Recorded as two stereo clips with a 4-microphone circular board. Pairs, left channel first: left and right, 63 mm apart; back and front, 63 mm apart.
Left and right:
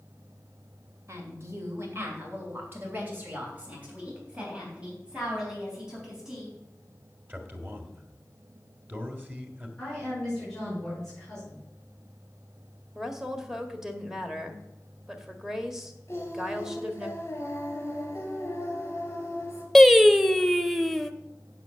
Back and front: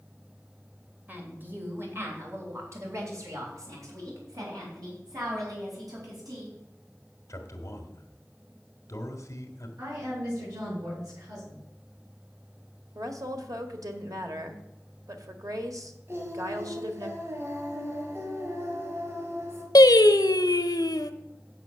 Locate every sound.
1.1 s a woman speaking: 60° right, 2.5 m; by 6.6 s 10° right, 5 m
7.3 s a man speaking: 150° right, 1.7 m
9.8 s a woman speaking: 10° left, 6 m
12.9 s a woman speaking: 5° right, 1.5 m
16.1 s singing: 40° left, 3 m
19.8 s singing: straight behind, 0.7 m